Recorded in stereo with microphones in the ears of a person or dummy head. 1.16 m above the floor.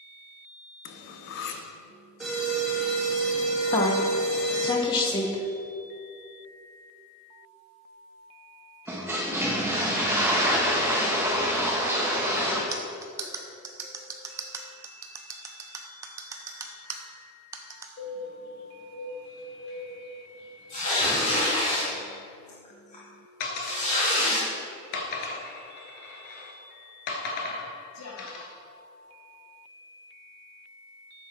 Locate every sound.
0.8 s cutlery clinking: 55° left (ahead or behind), 0.9 m
2.2 s an alarm: 5° right (ahead or behind), 2.0 m
3.7 s a woman speaking: 20° left (ahead or behind), 0.9 m
8.9 s a toilet flushing: 10° right (ahead or behind), 1.0 m
12.7 s cutlery clinking: 15° right (ahead or behind), 1.1 m
18.0 s a bird: 65° left (ahead or behind), 2 m
20.7 s tearing paper: 30° left (ahead or behind), 2.5 m
23.4 s a dropped coin: 55° left (ahead or behind), 1.7 m
27.9 s a woman speaking: 65° left (ahead or behind), 2 m